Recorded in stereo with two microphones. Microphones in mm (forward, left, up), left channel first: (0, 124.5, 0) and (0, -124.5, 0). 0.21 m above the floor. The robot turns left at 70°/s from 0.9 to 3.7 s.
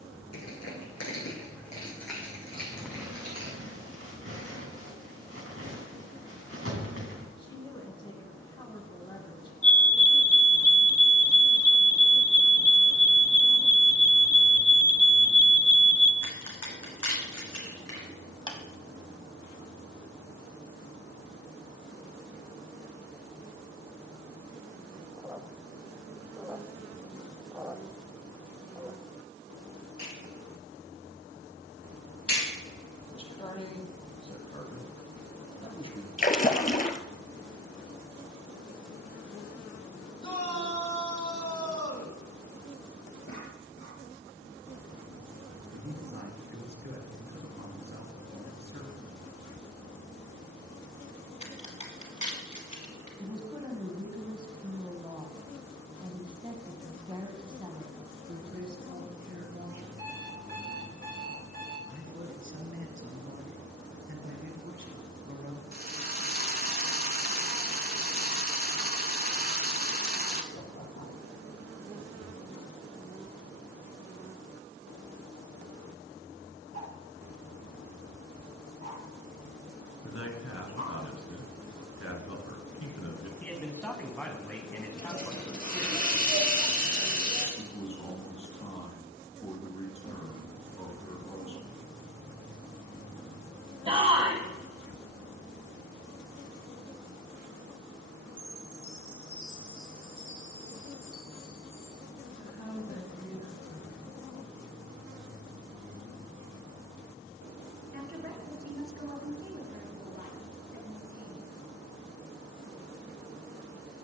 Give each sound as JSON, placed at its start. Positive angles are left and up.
{"t": 0.3, "sound": "crushing", "side_deg": 85, "distance_m": 4.0}
{"t": 2.5, "sound": "crumpling", "side_deg": 20, "distance_m": 3.5}
{"t": 7.4, "sound": "a woman speaking", "side_deg": 20, "distance_m": 2.0}
{"t": 9.6, "sound": "a fire alarm", "side_deg": 5, "distance_m": 2.5}
{"t": 16.2, "sound": "a crack", "side_deg": 75, "distance_m": 2.5}
{"t": 18.5, "sound": "a clap", "side_deg": 20, "distance_m": 1.3}
{"t": 25.2, "sound": "a squeak", "side_deg": -10, "distance_m": 0.8}
{"t": 30.0, "sound": "a clap", "side_deg": 65, "distance_m": 5.5}
{"t": 33.1, "sound": "a man speaking", "side_deg": 25, "distance_m": 1.5}
{"t": 36.2, "sound": "a splash", "side_deg": 35, "distance_m": 0.6}
{"t": 40.2, "sound": "a shout", "side_deg": 25, "distance_m": 2.0}
{"t": 43.3, "sound": "a cough", "side_deg": 60, "distance_m": 3.0}
{"t": 45.7, "sound": "a man speaking", "side_deg": -45, "distance_m": 2.5}
{"t": 51.4, "sound": "a crack", "side_deg": 30, "distance_m": 2.5}
{"t": 53.2, "sound": "a woman speaking", "side_deg": -20, "distance_m": 1.7}
{"t": 58.3, "sound": "a woman speaking", "side_deg": -45, "distance_m": 1.8}
{"t": 60.0, "sound": "an alarm clock", "side_deg": -40, "distance_m": 1.7}
{"t": 61.9, "sound": "a man speaking", "side_deg": -50, "distance_m": 1.5}
{"t": 65.7, "sound": "a drill", "side_deg": -40, "distance_m": 0.8}
{"t": 70.5, "sound": "knocking", "side_deg": 80, "distance_m": 4.5}
{"t": 72.2, "sound": "a cupboard door", "side_deg": 65, "distance_m": 2.5}
{"t": 76.7, "sound": "a whoosh", "side_deg": -75, "distance_m": 3.0}
{"t": 80.0, "sound": "a man speaking", "side_deg": 60, "distance_m": 2.0}
{"t": 83.4, "sound": "a man speaking", "side_deg": 5, "distance_m": 1.5}
{"t": 85.0, "sound": "a hiss", "side_deg": 35, "distance_m": 3.0}
{"t": 87.6, "sound": "a man speaking", "side_deg": 25, "distance_m": 3.0}
{"t": 93.8, "sound": "a shout", "side_deg": -20, "distance_m": 2.0}
{"t": 98.4, "sound": "a chime", "side_deg": 35, "distance_m": 2.0}
{"t": 102.4, "sound": "a woman speaking", "side_deg": 40, "distance_m": 3.5}
{"t": 107.9, "sound": "a woman speaking", "side_deg": -40, "distance_m": 2.0}